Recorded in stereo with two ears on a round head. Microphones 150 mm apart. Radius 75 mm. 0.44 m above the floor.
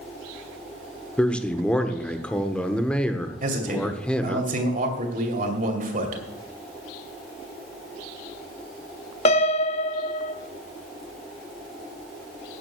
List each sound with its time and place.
1.2 s a man speaking: 5° left (ahead or behind), 0.9 m
3.4 s a man speaking: 50° right (ahead or behind), 2.5 m
9.2 s a piano: 40° left (ahead or behind), 0.9 m